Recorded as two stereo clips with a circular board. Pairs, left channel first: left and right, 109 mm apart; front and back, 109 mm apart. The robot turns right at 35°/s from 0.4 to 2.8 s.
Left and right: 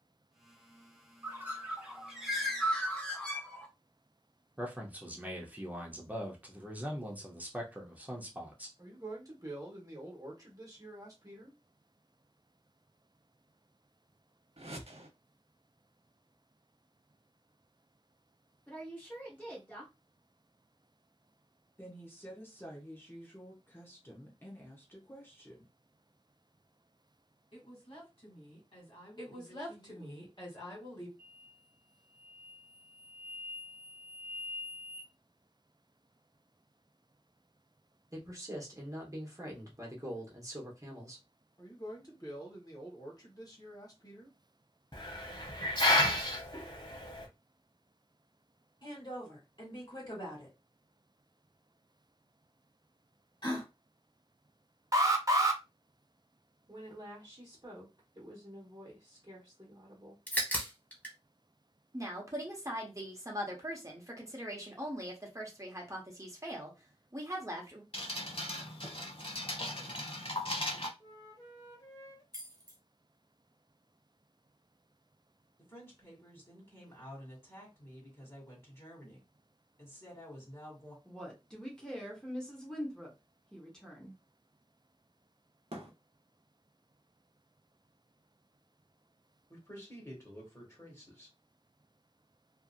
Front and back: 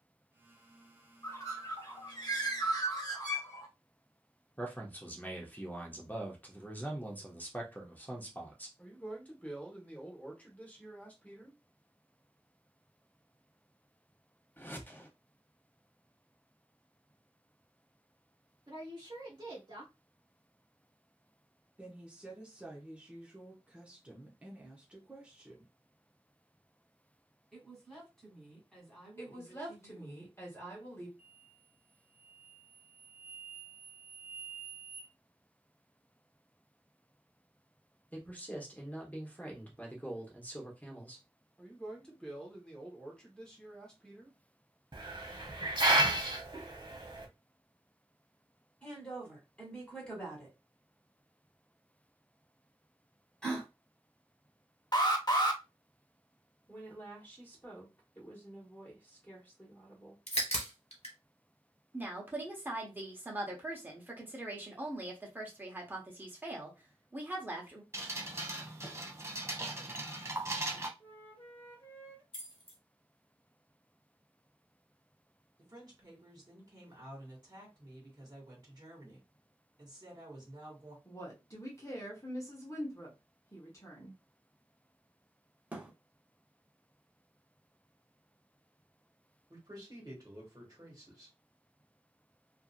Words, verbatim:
Reference was made a few lines above to the resemblance of the spectra of sunspots. Are you going to build in the old orchard this year? Asked Peter. But are you sure it did, Doc? Then he set aside his usual custom and asked a question. It was left to me as I will It was left to me as I will leave. They persist in not being frightened by the gold and silver camels. Are you going to build in the old orchard this year? Asked Peter. Hand over, and be quick about it. When at last she spoke, it was in a voice scarcely audible. Now, putting aside the some other person for consideration only if the first three hypotheses fail, we have left... The French papers then came out and attacked me because I went to Germany and said I was now going... What do we care for Missus Winthrop? He returned. We proceeded to look for traces.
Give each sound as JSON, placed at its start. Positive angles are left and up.
{"t": 1.2, "sound": "a bird", "azimuth_deg": -40, "distance_m": 0.9}
{"t": 4.6, "sound": "a man speaking", "azimuth_deg": -40, "distance_m": 0.8}
{"t": 8.8, "sound": "a man speaking", "azimuth_deg": -65, "distance_m": 1.1}
{"t": 14.6, "sound": "a whoosh", "azimuth_deg": -70, "distance_m": 0.6}
{"t": 18.7, "sound": "a woman speaking", "azimuth_deg": 155, "distance_m": 1.0}
{"t": 21.8, "sound": "a woman speaking", "azimuth_deg": 115, "distance_m": 0.8}
{"t": 27.5, "sound": "a woman speaking", "azimuth_deg": 80, "distance_m": 1.7}
{"t": 29.2, "sound": "a woman speaking", "azimuth_deg": 55, "distance_m": 1.8}
{"t": 31.2, "sound": "an explosion", "azimuth_deg": -25, "distance_m": 1.2}
{"t": 38.1, "sound": "a man speaking", "azimuth_deg": -65, "distance_m": 1.0}
{"t": 41.6, "sound": "a man speaking", "azimuth_deg": 75, "distance_m": 1.1}
{"t": 44.9, "sound": "a hiss", "azimuth_deg": 135, "distance_m": 0.7}
{"t": 48.8, "sound": "a woman speaking", "azimuth_deg": 80, "distance_m": 1.9}
{"t": 53.4, "sound": "a gasp", "azimuth_deg": 80, "distance_m": 1.9}
{"t": 54.9, "sound": "an alarm", "azimuth_deg": -40, "distance_m": 0.6}
{"t": 56.7, "sound": "a woman speaking", "azimuth_deg": -60, "distance_m": 1.0}
{"t": 60.3, "sound": "a crack", "azimuth_deg": 15, "distance_m": 1.0}
{"t": 61.9, "sound": "a woman speaking", "azimuth_deg": -120, "distance_m": 1.0}
{"t": 67.9, "sound": "dripping", "azimuth_deg": 120, "distance_m": 0.6}
{"t": 71.0, "sound": "a flute", "azimuth_deg": 50, "distance_m": 1.7}
{"t": 72.3, "sound": "keys jangling", "azimuth_deg": -30, "distance_m": 1.4}
{"t": 75.6, "sound": "a woman speaking", "azimuth_deg": 145, "distance_m": 1.7}
{"t": 81.0, "sound": "a woman speaking", "azimuth_deg": 10, "distance_m": 1.0}
{"t": 85.7, "sound": "a thud", "azimuth_deg": -105, "distance_m": 0.7}
{"t": 89.5, "sound": "a man speaking", "azimuth_deg": 140, "distance_m": 1.6}